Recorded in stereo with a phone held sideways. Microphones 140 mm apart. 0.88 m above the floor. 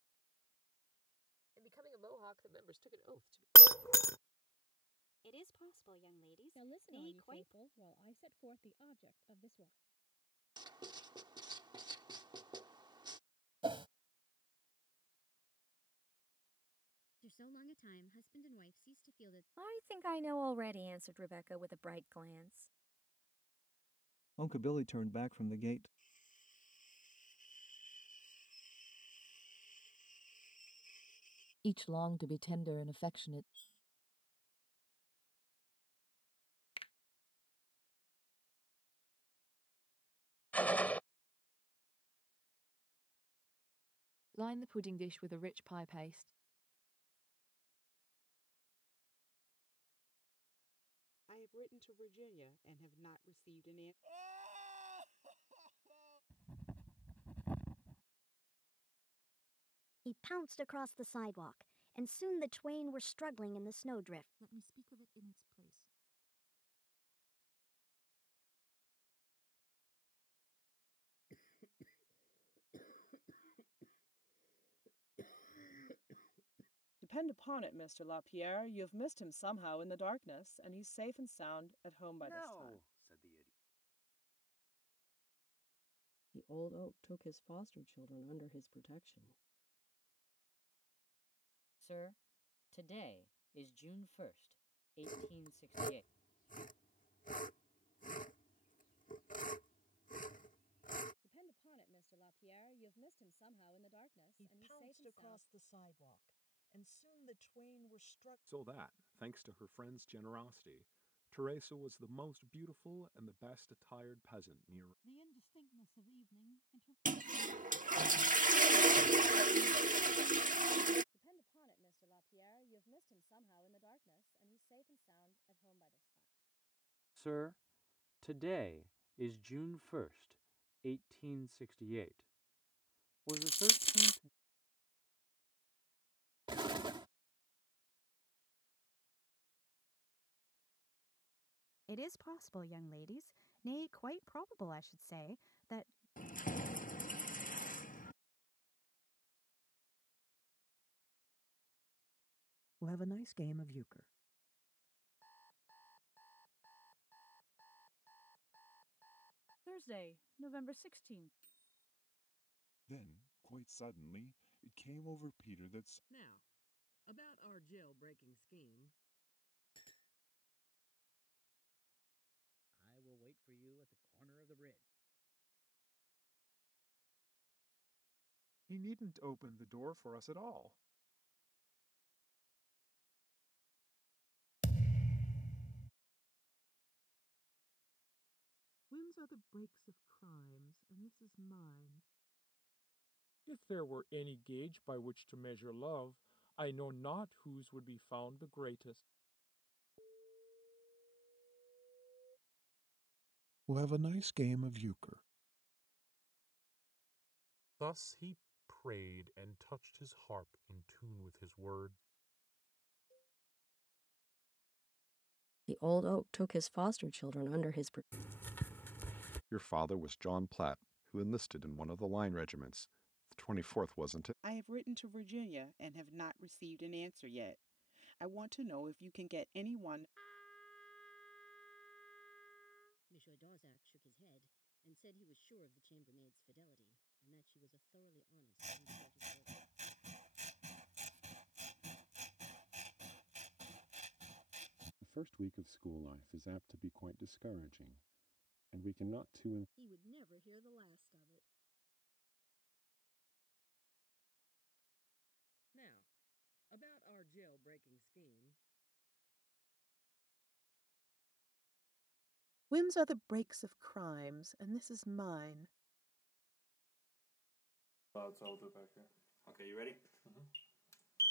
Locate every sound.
1.6 s a woman speaking: 25° right (ahead or behind); by 3.5 s 45° right (ahead or behind)
3.5 s breaking glass: 20° left (ahead or behind)
5.2 s a woman speaking: 45° left (ahead or behind)
6.5 s a woman speaking: 45° left (ahead or behind)
10.6 s writing: 30° right (ahead or behind)
13.6 s a whoosh: 40° right (ahead or behind)
17.2 s a woman speaking: 80° left
19.6 s a woman speaking: 15° right (ahead or behind)
24.4 s a man speaking: 55° left (ahead or behind)
26.0 s cutlery clinking: 70° left (ahead or behind)
31.6 s a woman speaking: 40° left (ahead or behind)
33.5 s cutlery clinking: 70° left (ahead or behind)
36.8 s a finger snap: 45° left (ahead or behind)
40.5 s a gunshot: 10° left (ahead or behind)
44.3 s a woman speaking: 10° right (ahead or behind)
51.3 s a woman speaking: 50° left (ahead or behind)
54.0 s crying: 65° right (ahead or behind)
56.3 s breathing: 10° left (ahead or behind)
60.0 s a woman speaking: 10° left (ahead or behind)
64.4 s a woman speaking: 35° right (ahead or behind)
71.3 s a cough: 80° left
77.0 s a woman speaking: 55° left (ahead or behind)
82.2 s a man speaking: 15° left (ahead or behind)
86.3 s a woman speaking: 55° left (ahead or behind)
91.8 s a man speaking: 55° left (ahead or behind)
95.0 s sawing: 75° left (ahead or behind)
101.2 s a woman speaking: 45° left (ahead or behind)
104.4 s a woman speaking: 60° left (ahead or behind)
108.5 s a man speaking: 15° right (ahead or behind)
115.0 s a man speaking: 45° left (ahead or behind)
117.0 s a toilet flushing: 70° right (ahead or behind)
121.1 s a woman speaking: 25° left (ahead or behind)
127.2 s a man speaking: centre (ahead or behind)
133.3 s crushing: 45° left (ahead or behind)
136.5 s an explosion: 35° right (ahead or behind)
141.9 s a woman speaking: 25° left (ahead or behind)
146.2 s keys jangling: 75° left (ahead or behind)
152.8 s a man speaking: 20° left (ahead or behind)
155.2 s an alarm clock: 15° left (ahead or behind)
159.7 s a woman speaking: 15° left (ahead or behind)
161.4 s a microwave: 80° left
162.9 s a man speaking: 50° left (ahead or behind)
166.1 s a woman speaking: 70° left (ahead or behind)
169.8 s a clink: 40° left (ahead or behind)
172.7 s a man speaking: 15° right (ahead or behind)
178.7 s a man speaking: 25° right (ahead or behind)
184.6 s a thud: 75° left (ahead or behind)
188.9 s a woman speaking: 35° left (ahead or behind)
193.5 s a woman speaking: 35° left (ahead or behind)
200.0 s an alarm: 80° right
203.7 s a man speaking: 50° right (ahead or behind)
207.8 s a man speaking: 25° right (ahead or behind)
213.1 s a cowbell: 75° left (ahead or behind)
215.7 s a woman speaking: centre (ahead or behind)
218.1 s writing: 15° left (ahead or behind)
219.5 s a man speaking: 5° left (ahead or behind)
224.4 s a woman speaking: 55° right (ahead or behind)
230.2 s a trumpet: 5° left (ahead or behind)
233.1 s a woman speaking: 70° left (ahead or behind)
238.6 s scissors: 60° right (ahead or behind)
245.0 s a man speaking: 65° right (ahead or behind)
249.8 s a woman speaking: 40° right (ahead or behind)
255.7 s a woman speaking: 75° left (ahead or behind)
262.7 s a woman speaking: 30° right (ahead or behind)
268.1 s an alarm: 20° left (ahead or behind)